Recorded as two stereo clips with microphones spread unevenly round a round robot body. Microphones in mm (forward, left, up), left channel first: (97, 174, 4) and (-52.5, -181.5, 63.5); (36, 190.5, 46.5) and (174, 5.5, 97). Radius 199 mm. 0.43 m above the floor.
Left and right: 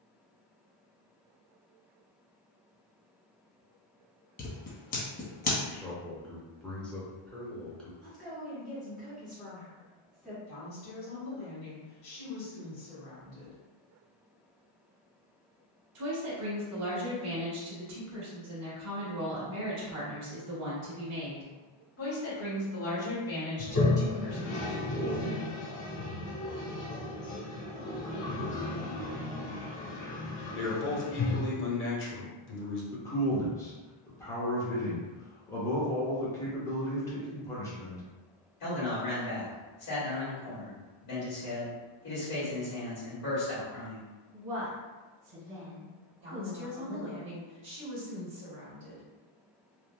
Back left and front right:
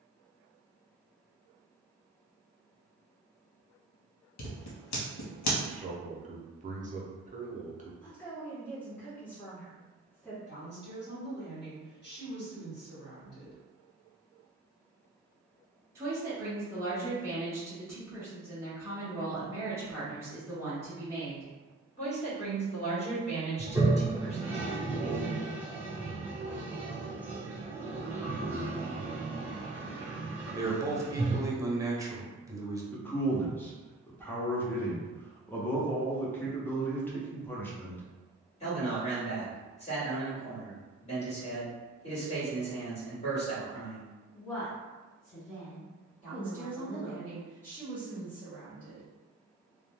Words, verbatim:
Charlotte brings up parallel to. Let's go in and get some cookies from her, said downstairs on the landing. She was soon surrounded. Choice that brings the larger advantage to the two persons in their common role of marriage partners is the one to be made. Choice that brings the larger advantage to the two persons to be made. They are both equally unnatural in the res- the coolness, the power of hitting, above all, the capability of taking punishment. Elganov ran back, sat down in a corner, bent his head, hid his face in his hands, and burst out crying. What? Sven? Downstairs on the landing, she was soon surrounded.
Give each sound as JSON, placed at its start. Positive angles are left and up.
{"t": 4.4, "sound": "scissors", "azimuth_deg": 140, "distance_m": 0.5}
{"t": 5.7, "sound": "a man speaking", "azimuth_deg": 0, "distance_m": 0.9}
{"t": 8.0, "sound": "a woman speaking", "azimuth_deg": 135, "distance_m": 1.2}
{"t": 10.5, "sound": "a woman speaking", "azimuth_deg": 95, "distance_m": 2.0}
{"t": 15.9, "sound": "a woman speaking", "azimuth_deg": -145, "distance_m": 0.8}
{"t": 22.0, "sound": "a woman speaking", "azimuth_deg": 90, "distance_m": 1.8}
{"t": 23.6, "sound": "a toilet flushing", "azimuth_deg": 35, "distance_m": 1.1}
{"t": 30.6, "sound": "a man speaking", "azimuth_deg": 30, "distance_m": 1.0}
{"t": 32.9, "sound": "a man speaking", "azimuth_deg": 105, "distance_m": 0.7}
{"t": 38.6, "sound": "a man speaking", "azimuth_deg": 90, "distance_m": 2.0}
{"t": 44.3, "sound": "a woman speaking", "azimuth_deg": -155, "distance_m": 1.6}
{"t": 46.2, "sound": "a woman speaking", "azimuth_deg": -170, "distance_m": 1.5}